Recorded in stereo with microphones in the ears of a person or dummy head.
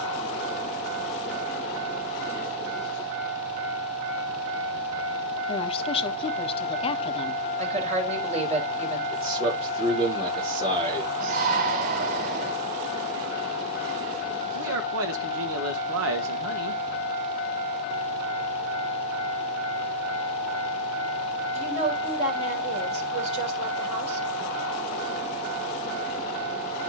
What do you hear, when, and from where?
5.5 s a woman speaking: 35° left (ahead or behind), 1.4 m
7.6 s a woman speaking: 35° right (ahead or behind), 8.5 m
9.1 s a man speaking: 30° right (ahead or behind), 6 m
11.2 s a shout: 45° right (ahead or behind), 1.4 m
14.5 s a man speaking: 75° right (ahead or behind), 1.7 m
21.6 s a woman speaking: 35° right (ahead or behind), 7.5 m